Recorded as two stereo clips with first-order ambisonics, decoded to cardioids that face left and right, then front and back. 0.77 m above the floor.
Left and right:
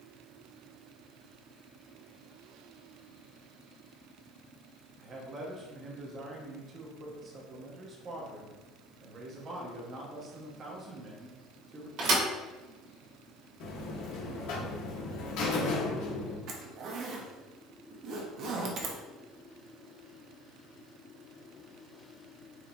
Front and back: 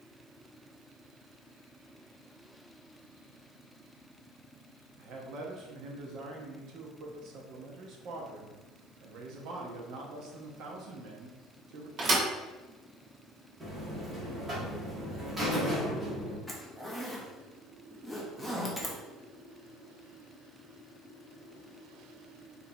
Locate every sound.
5.0 s a man speaking: 145° right, 0.7 m
12.0 s a thud: 130° right, 0.9 m
13.6 s a buzzer: 105° left, 1.1 m
16.5 s a zipper: 90° right, 0.6 m